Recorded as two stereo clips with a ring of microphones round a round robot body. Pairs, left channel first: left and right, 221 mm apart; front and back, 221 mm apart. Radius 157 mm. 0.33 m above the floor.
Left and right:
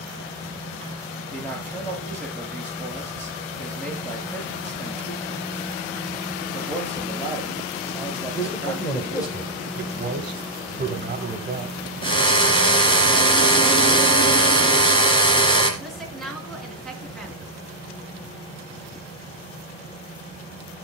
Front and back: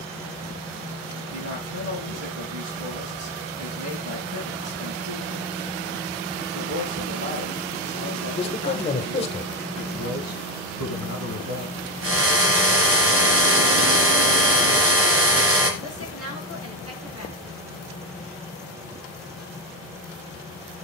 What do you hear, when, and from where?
1.3 s a man speaking: 170° left, 7.5 m
8.3 s a man speaking: 30° left, 1.5 m
9.8 s a man speaking: 135° right, 2.5 m
12.0 s a drill: 160° left, 3 m
15.8 s a woman speaking: straight behind, 4.5 m